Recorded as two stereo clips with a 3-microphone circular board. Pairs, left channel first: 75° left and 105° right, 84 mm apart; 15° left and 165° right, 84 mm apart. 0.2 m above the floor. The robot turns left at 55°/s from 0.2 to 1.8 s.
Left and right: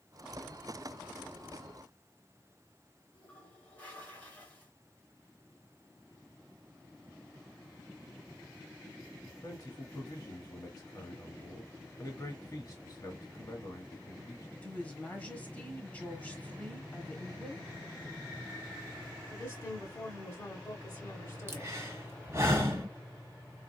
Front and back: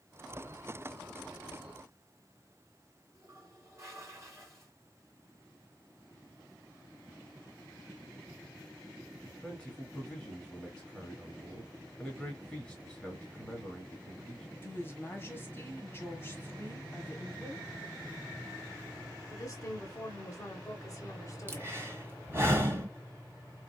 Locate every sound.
3.1 s a toilet flushing: 145° left, 2 m
9.4 s a man speaking: 100° left, 1.7 m
14.6 s a woman speaking: 25° left, 1.4 m
19.3 s a woman speaking: 35° left, 1.2 m
21.5 s breathing: 130° right, 1.7 m